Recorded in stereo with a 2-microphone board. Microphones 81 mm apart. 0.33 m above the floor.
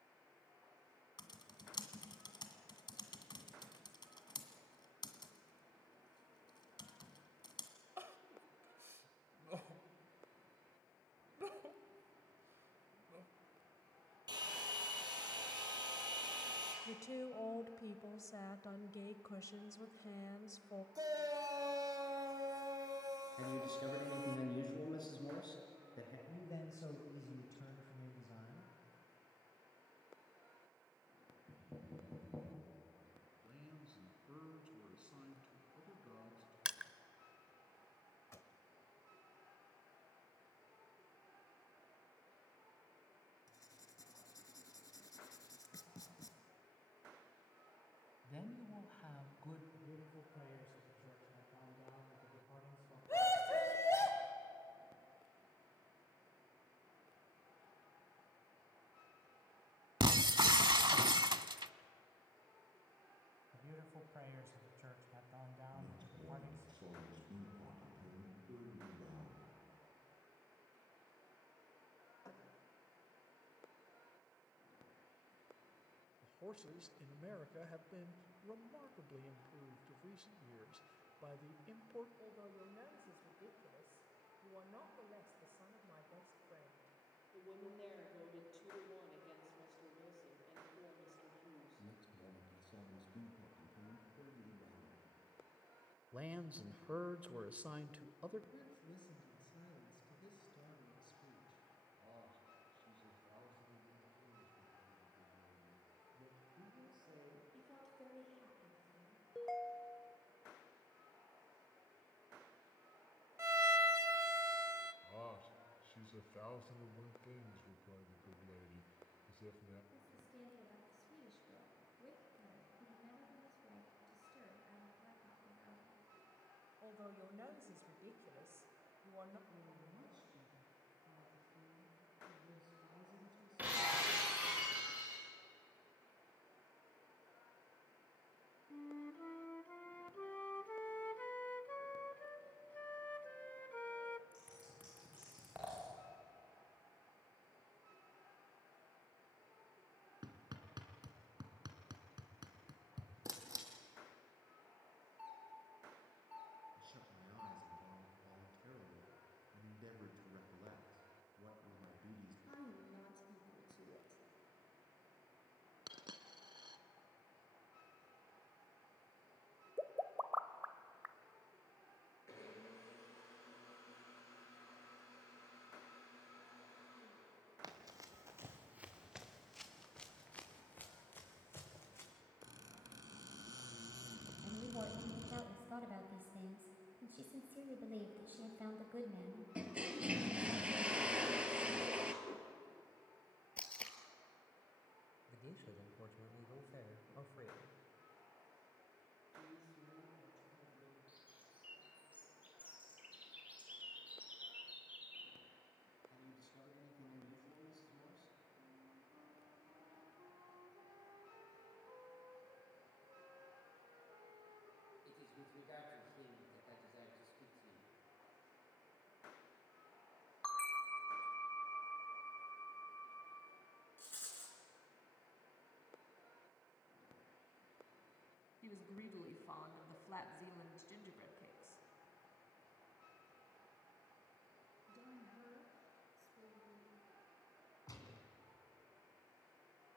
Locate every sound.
1.2 s typing on a keyboard: 70° left (ahead or behind), 1.8 m
8.0 s crying: 30° right (ahead or behind), 1.1 m
14.3 s a hair dryer: 65° right (ahead or behind), 4.5 m
16.9 s a woman speaking: 45° left (ahead or behind), 1.2 m
20.9 s a shout: 50° right (ahead or behind), 2.5 m
23.4 s a man speaking: 60° left (ahead or behind), 5 m
26.3 s a man speaking: 45° left (ahead or behind), 2 m
31.5 s knocking: 5° right (ahead or behind), 6.5 m
33.4 s a man speaking: 15° right (ahead or behind), 4.5 m
36.6 s crushing: 15° right (ahead or behind), 0.7 m
38.3 s a pop: 35° left (ahead or behind), 1.1 m
43.5 s writing: 50° left (ahead or behind), 1.5 m
48.2 s a woman speaking: 15° left (ahead or behind), 2 m
49.7 s a man speaking: 20° left (ahead or behind), 6.5 m
53.1 s a scream: 35° left (ahead or behind), 3 m
60.0 s breaking glass: 70° right (ahead or behind), 0.6 m
63.5 s a man speaking: 35° right (ahead or behind), 2.0 m
65.7 s a man speaking: 65° right (ahead or behind), 8.5 m
72.2 s a thud: 45° left (ahead or behind), 8.5 m
76.2 s a man speaking: 10° right (ahead or behind), 1.1 m
82.2 s a man speaking: 30° right (ahead or behind), 1.6 m
87.3 s a woman speaking: 5° left (ahead or behind), 7.5 m
91.8 s a man speaking: 65° left (ahead or behind), 6 m
96.1 s a man speaking: 20° right (ahead or behind), 0.9 m
98.5 s a woman speaking: 70° left (ahead or behind), 5.5 m
101.9 s a man speaking: 70° right (ahead or behind), 7.5 m
106.1 s a woman speaking: 65° right (ahead or behind), 6.5 m
107.5 s a woman speaking: 5° left (ahead or behind), 8.5 m
109.3 s a ringtone: 10° left (ahead or behind), 0.8 m
113.4 s a violin: 35° right (ahead or behind), 0.9 m
115.0 s a man speaking: 15° left (ahead or behind), 1.4 m
119.9 s a woman speaking: 5° left (ahead or behind), 4.5 m
126.8 s a man speaking: 35° right (ahead or behind), 1.7 m
129.5 s a woman speaking: 70° right (ahead or behind), 3.5 m
133.6 s breaking glass: 20° right (ahead or behind), 9.5 m
138.7 s a flute: 20° left (ahead or behind), 0.8 m
144.3 s scissors: 20° right (ahead or behind), 9.5 m
150.2 s hammering: 65° right (ahead or behind), 2.5 m
153.2 s a camera shutter: 45° right (ahead or behind), 3 m
155.2 s a doorbell: 15° right (ahead or behind), 4.5 m
156.8 s a man speaking: 70° right (ahead or behind), 4.5 m
162.5 s a woman speaking: 60° left (ahead or behind), 5 m
165.9 s a dropped coin: 75° right (ahead or behind), 1.3 m
169.8 s a pop: 25° right (ahead or behind), 1.0 m
172.3 s a blender: 40° left (ahead or behind), 6 m
177.6 s running footsteps: 55° right (ahead or behind), 2.5 m; by 182.1 s 30° left (ahead or behind), 5.5 m
182.4 s a squeak: 55° right (ahead or behind), 1.3 m
184.4 s a woman speaking: 25° right (ahead or behind), 2 m
189.6 s a toilet flushing: 15° right (ahead or behind), 2 m
192.2 s a whoosh: 75° left (ahead or behind), 5.5 m
193.6 s tape being pulled: 15° left (ahead or behind), 2 m
195.3 s a man speaking: 35° left (ahead or behind), 1.7 m
199.3 s a man speaking: 10° right (ahead or behind), 8 m
201.1 s a bird: 20° right (ahead or behind), 3.5 m
206.1 s a man speaking: 55° left (ahead or behind), 3.5 m
208.6 s a flute: 65° right (ahead or behind), 2 m
215.1 s a man speaking: 55° left (ahead or behind), 7.5 m
220.4 s a bell: 10° left (ahead or behind), 3 m
224.0 s a rattle: 25° left (ahead or behind), 4.5 m
228.6 s a woman speaking: 30° left (ahead or behind), 2.5 m
234.9 s a woman speaking: 40° right (ahead or behind), 4.5 m
237.9 s a gunshot: 50° left (ahead or behind), 3.5 m